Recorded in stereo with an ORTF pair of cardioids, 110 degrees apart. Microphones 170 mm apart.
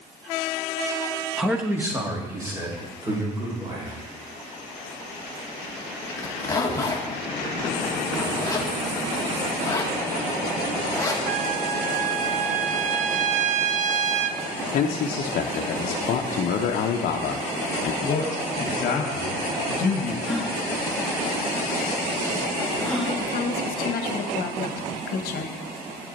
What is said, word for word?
Heartily sorry, he said, for your good wife. Hence he suspected that his plot to murder Ali Baba. What exactly do you do? Oh, this is too much for the creature.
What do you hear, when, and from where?
1.4 s a man speaking: straight ahead, 1.0 m; by 3.9 s 25° right, 5 m
6.2 s a zipper: 20° left, 1.5 m
11.3 s a trumpet: 45° right, 0.5 m
14.7 s a man speaking: 60° left, 0.6 m
18.0 s a man speaking: 60° left, 1.2 m
20.3 s a gasp: straight ahead, 1.9 m
23.2 s a woman speaking: 65° left, 1.1 m